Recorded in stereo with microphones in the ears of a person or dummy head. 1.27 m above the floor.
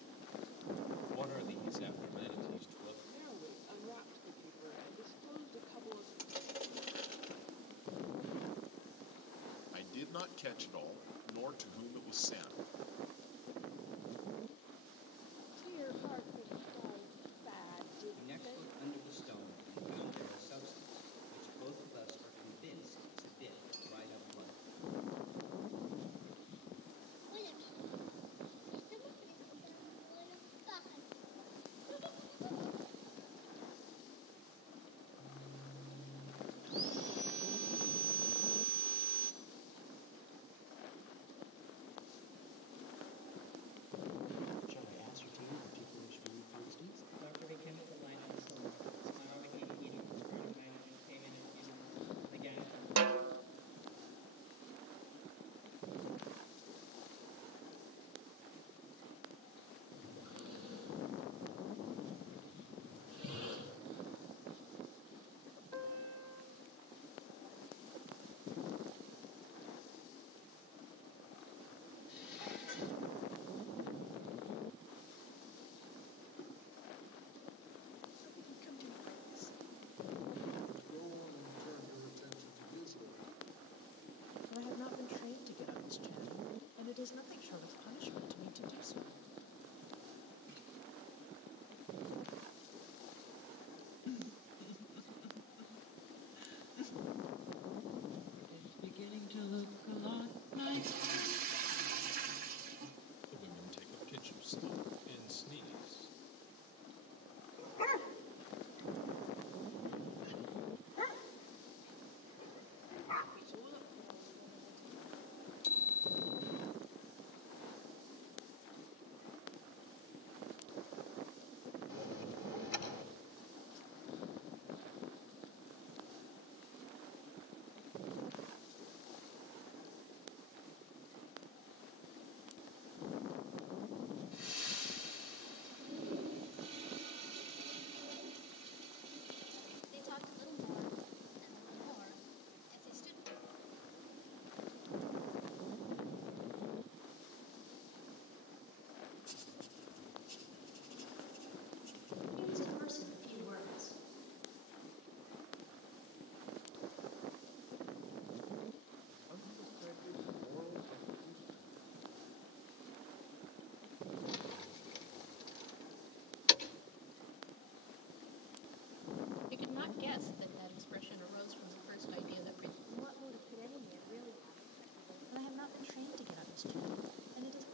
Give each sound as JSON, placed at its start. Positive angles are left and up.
{"t": 1.1, "sound": "a man speaking", "side_deg": 55, "distance_m": 2.0}
{"t": 3.0, "sound": "a woman speaking", "side_deg": 30, "distance_m": 1.6}
{"t": 6.2, "sound": "crushing", "side_deg": 40, "distance_m": 2.0}
{"t": 9.7, "sound": "a man speaking", "side_deg": 80, "distance_m": 0.8}
{"t": 15.6, "sound": "a woman speaking", "side_deg": 25, "distance_m": 0.5}
{"t": 18.1, "sound": "a man speaking", "side_deg": 65, "distance_m": 2.0}
{"t": 23.7, "sound": "a clink", "side_deg": 50, "distance_m": 7.0}
{"t": 27.3, "sound": "a child speaking", "side_deg": 45, "distance_m": 1.4}
{"t": 31.9, "sound": "laughter", "side_deg": 20, "distance_m": 1.1}
{"t": 35.0, "sound": "a phone buzzing", "side_deg": 45, "distance_m": 5.5}
{"t": 36.6, "sound": "sawing", "side_deg": 35, "distance_m": 1.6}
{"t": 44.7, "sound": "a woman speaking", "side_deg": 40, "distance_m": 0.8}
{"t": 47.1, "sound": "a man speaking", "side_deg": 35, "distance_m": 6.5}
{"t": 53.0, "sound": "a snare drum", "side_deg": -75, "distance_m": 0.6}
{"t": 59.9, "sound": "breathing", "side_deg": 65, "distance_m": 5.0}
{"t": 65.7, "sound": "a piano", "side_deg": 20, "distance_m": 2.0}
{"t": 72.1, "sound": "dishes clattering", "side_deg": 60, "distance_m": 1.8}
{"t": 76.1, "sound": "footsteps", "side_deg": 45, "distance_m": 6.5}
{"t": 78.2, "sound": "a man speaking", "side_deg": 55, "distance_m": 1.0}
{"t": 80.7, "sound": "a man speaking", "side_deg": 75, "distance_m": 2.5}
{"t": 84.5, "sound": "a woman speaking", "side_deg": 85, "distance_m": 0.8}
{"t": 90.5, "sound": "a splash", "side_deg": 25, "distance_m": 3.5}
{"t": 94.1, "sound": "a giggle", "side_deg": 65, "distance_m": 1.8}
{"t": 98.5, "sound": "singing", "side_deg": 75, "distance_m": 1.1}
{"t": 100.6, "sound": "a toilet flushing", "side_deg": -40, "distance_m": 0.9}
{"t": 103.3, "sound": "a man speaking", "side_deg": 65, "distance_m": 3.0}
{"t": 107.6, "sound": "a dog barking", "side_deg": 35, "distance_m": 1.6}
{"t": 113.3, "sound": "a woman speaking", "side_deg": 55, "distance_m": 2.5}
{"t": 115.6, "sound": "a bicycle bell", "side_deg": 65, "distance_m": 4.5}
{"t": 121.9, "sound": "a bell", "side_deg": 80, "distance_m": 5.0}
{"t": 134.3, "sound": "breathing", "side_deg": 85, "distance_m": 8.5}
{"t": 135.7, "sound": "a toilet flushing", "side_deg": -25, "distance_m": 1.1}
{"t": 139.9, "sound": "a woman speaking", "side_deg": 50, "distance_m": 2.5}
{"t": 143.3, "sound": "a snare drum", "side_deg": 60, "distance_m": 0.8}
{"t": 149.2, "sound": "writing", "side_deg": 75, "distance_m": 8.0}
{"t": 152.4, "sound": "a woman speaking", "side_deg": 75, "distance_m": 9.0}
{"t": 159.1, "sound": "a man speaking", "side_deg": 85, "distance_m": 3.0}
{"t": 164.3, "sound": "keys jangling", "side_deg": 30, "distance_m": 0.8}
{"t": 169.5, "sound": "a woman speaking", "side_deg": 80, "distance_m": 1.6}
{"t": 172.9, "sound": "a woman speaking", "side_deg": 10, "distance_m": 1.2}
{"t": 175.3, "sound": "a woman speaking", "side_deg": -70, "distance_m": 0.9}